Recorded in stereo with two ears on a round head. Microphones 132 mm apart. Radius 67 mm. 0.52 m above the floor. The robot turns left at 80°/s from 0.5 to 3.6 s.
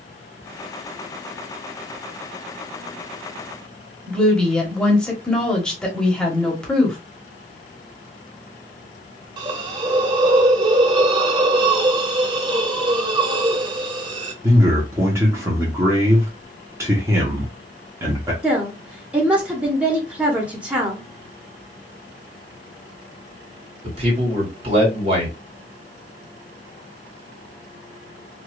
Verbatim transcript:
Bluty at once acknowledged that we had no proof. Finger pointed from the grave to him and back. Still, it must have been very clever to tell. The people were bled white.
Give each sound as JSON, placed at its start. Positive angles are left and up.
{"t": 4.1, "sound": "a woman speaking", "side_deg": 5, "distance_m": 1.1}
{"t": 9.4, "sound": "a hiss", "side_deg": -30, "distance_m": 0.7}
{"t": 14.4, "sound": "a man speaking", "side_deg": -20, "distance_m": 1.0}
{"t": 18.4, "sound": "a woman speaking", "side_deg": -10, "distance_m": 1.0}
{"t": 23.8, "sound": "a man speaking", "side_deg": -40, "distance_m": 1.7}